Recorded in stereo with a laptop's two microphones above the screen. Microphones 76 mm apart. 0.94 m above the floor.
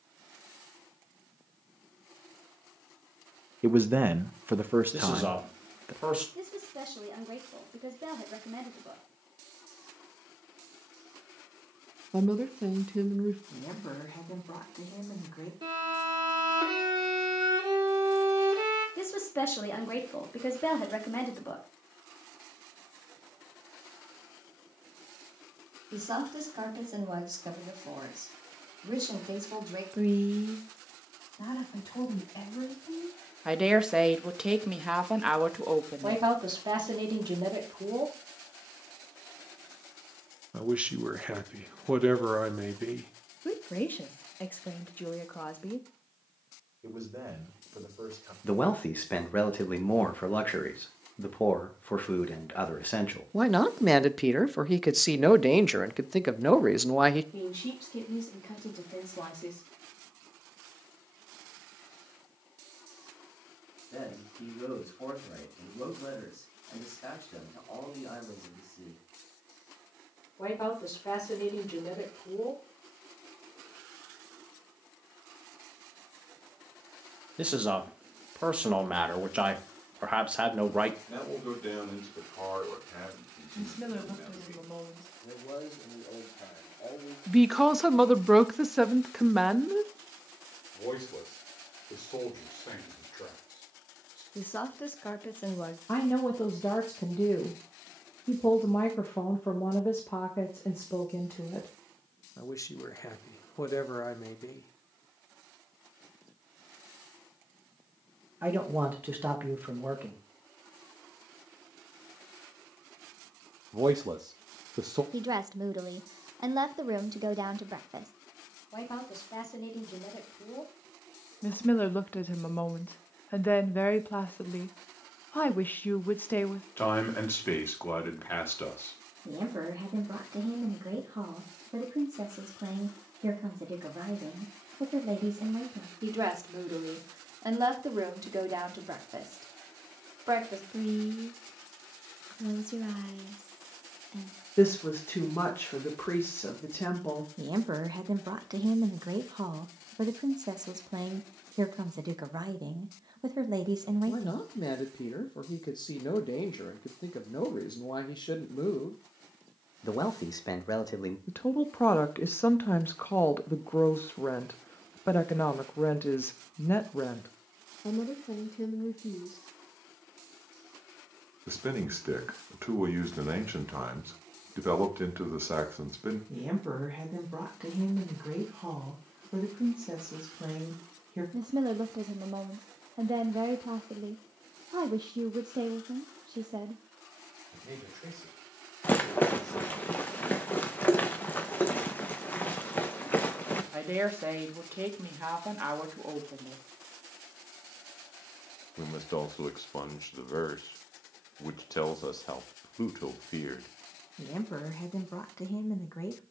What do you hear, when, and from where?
3.6 s a man speaking: 25° right (ahead or behind), 0.5 m
4.9 s a man speaking: 15° right (ahead or behind), 1.2 m
6.3 s a woman speaking: 70° right (ahead or behind), 2 m
12.1 s a woman speaking: 15° right (ahead or behind), 0.5 m
13.5 s a woman speaking: 60° left (ahead or behind), 2 m
15.6 s a violin: 80° right, 2.5 m
19.0 s a woman speaking: 30° left (ahead or behind), 1.4 m
25.9 s a woman speaking: 65° right (ahead or behind), 3 m
29.9 s a woman speaking: 25° right (ahead or behind), 0.8 m
31.4 s a woman speaking: 85° left, 3.5 m
33.5 s a woman speaking: 10° right (ahead or behind), 1.0 m
36.0 s a woman speaking: 70° right (ahead or behind), 1.6 m
40.5 s a man speaking: 15° right (ahead or behind), 0.7 m
43.5 s a woman speaking: 25° left (ahead or behind), 1.1 m
46.8 s a man speaking: 50° right (ahead or behind), 3 m
48.4 s a man speaking: 20° left (ahead or behind), 0.8 m
53.3 s a man speaking: centre (ahead or behind), 0.6 m
57.3 s a woman speaking: 50° left (ahead or behind), 1.8 m
63.9 s a man speaking: 40° left (ahead or behind), 5.5 m
70.4 s a woman speaking: 45° left (ahead or behind), 4.5 m
77.4 s a man speaking: 15° right (ahead or behind), 0.7 m
81.1 s a man speaking: 20° left (ahead or behind), 4.5 m
83.5 s a woman speaking: 5° left (ahead or behind), 1.5 m
85.2 s a man speaking: 70° left (ahead or behind), 2.5 m
87.3 s a woman speaking: 5° right (ahead or behind), 0.7 m
90.7 s a man speaking: 70° left (ahead or behind), 3.5 m
94.3 s a woman speaking: 25° left (ahead or behind), 0.7 m
95.9 s a woman speaking: 30° left (ahead or behind), 0.9 m
102.4 s a man speaking: 45° left (ahead or behind), 0.8 m
108.4 s a man speaking: 25° right (ahead or behind), 1.2 m
113.7 s a man speaking: 55° right (ahead or behind), 0.6 m
115.1 s a woman speaking: 55° right (ahead or behind), 0.6 m
118.7 s a woman speaking: 50° left (ahead or behind), 1.4 m
121.4 s a woman speaking: 25° left (ahead or behind), 0.6 m
126.8 s a man speaking: 30° left (ahead or behind), 1.7 m
129.2 s a woman speaking: 50° right (ahead or behind), 1.6 m
136.0 s a woman speaking: 50° right (ahead or behind), 1.7 m
140.7 s a woman speaking: 10° right (ahead or behind), 1.1 m
144.6 s a woman speaking: 30° left (ahead or behind), 1.1 m
147.4 s a woman speaking: 60° right (ahead or behind), 0.7 m
154.1 s a man speaking: 70° left (ahead or behind), 0.7 m
159.8 s a man speaking: 50° left (ahead or behind), 0.9 m
161.3 s a woman speaking: 30° left (ahead or behind), 0.7 m
167.8 s a woman speaking: 40° left (ahead or behind), 0.9 m
171.5 s a man speaking: 30° right (ahead or behind), 1.0 m
176.3 s a woman speaking: 15° right (ahead or behind), 1.4 m
181.3 s a woman speaking: 60° right (ahead or behind), 0.6 m
187.5 s a man speaking: 50° right (ahead or behind), 3 m
188.8 s a rattle: 25° left (ahead or behind), 0.7 m
193.7 s a woman speaking: 30° right (ahead or behind), 1.9 m
198.8 s a man speaking: 55° left (ahead or behind), 0.8 m
204.2 s a woman speaking: 40° left (ahead or behind), 0.7 m